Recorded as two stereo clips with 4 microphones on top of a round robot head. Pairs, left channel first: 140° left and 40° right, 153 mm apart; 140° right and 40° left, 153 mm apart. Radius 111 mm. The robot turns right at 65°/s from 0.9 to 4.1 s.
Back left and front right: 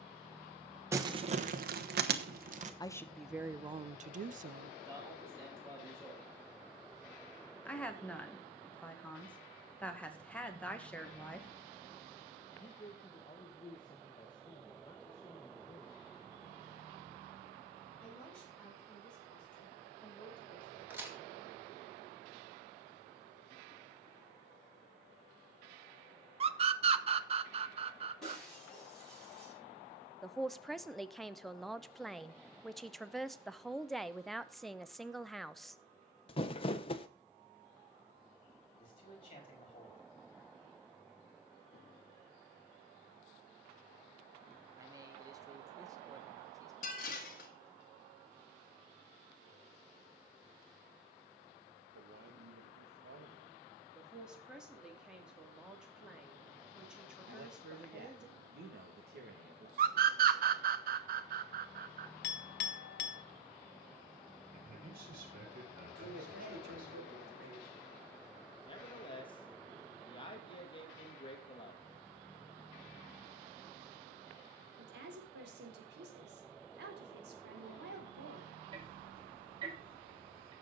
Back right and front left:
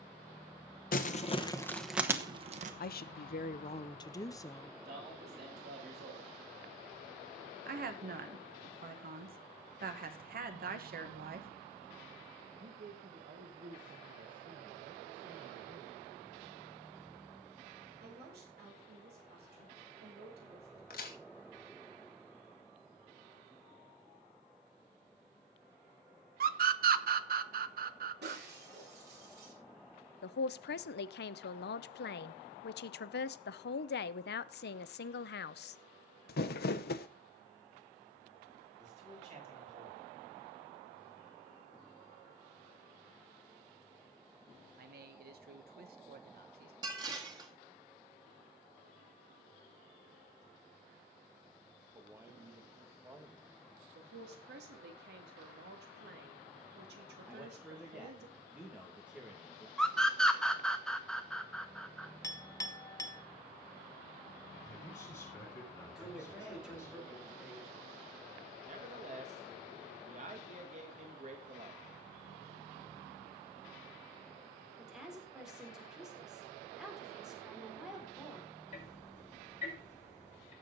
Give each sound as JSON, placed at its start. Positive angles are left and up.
{"t": 0.9, "sound": "crumpling", "azimuth_deg": -115, "distance_m": 1.3}
{"t": 2.8, "sound": "a woman speaking", "azimuth_deg": -155, "distance_m": 0.7}
{"t": 4.8, "sound": "a man speaking", "azimuth_deg": 35, "distance_m": 7.0}
{"t": 7.7, "sound": "a woman speaking", "azimuth_deg": 60, "distance_m": 1.6}
{"t": 12.6, "sound": "a man speaking", "azimuth_deg": 75, "distance_m": 1.3}
{"t": 18.0, "sound": "a woman speaking", "azimuth_deg": 55, "distance_m": 7.5}
{"t": 20.9, "sound": "a crack", "azimuth_deg": -115, "distance_m": 2.5}
{"t": 26.4, "sound": "a scream", "azimuth_deg": 15, "distance_m": 1.0}
{"t": 28.2, "sound": "breaking glass", "azimuth_deg": 55, "distance_m": 9.0}
{"t": 30.2, "sound": "a man speaking", "azimuth_deg": -130, "distance_m": 0.6}
{"t": 36.3, "sound": "crumpling", "azimuth_deg": -165, "distance_m": 0.7}
{"t": 38.8, "sound": "a man speaking", "azimuth_deg": 85, "distance_m": 4.5}
{"t": 44.8, "sound": "a man speaking", "azimuth_deg": 30, "distance_m": 1.8}
{"t": 46.8, "sound": "dishes clattering", "azimuth_deg": 105, "distance_m": 1.7}
{"t": 51.9, "sound": "a man speaking", "azimuth_deg": -35, "distance_m": 1.5}
{"t": 54.0, "sound": "a man speaking", "azimuth_deg": 45, "distance_m": 2.0}
{"t": 57.3, "sound": "a man speaking", "azimuth_deg": -45, "distance_m": 2.0}
{"t": 59.8, "sound": "a scream", "azimuth_deg": -55, "distance_m": 0.6}
{"t": 62.2, "sound": "a clink", "azimuth_deg": 150, "distance_m": 0.6}
{"t": 64.5, "sound": "a man speaking", "azimuth_deg": -65, "distance_m": 7.5}
{"t": 66.0, "sound": "a man speaking", "azimuth_deg": -45, "distance_m": 5.0}
{"t": 68.7, "sound": "a man speaking", "azimuth_deg": 80, "distance_m": 2.0}
{"t": 74.8, "sound": "a woman speaking", "azimuth_deg": -45, "distance_m": 3.5}
{"t": 78.7, "sound": "ticking", "azimuth_deg": -100, "distance_m": 5.5}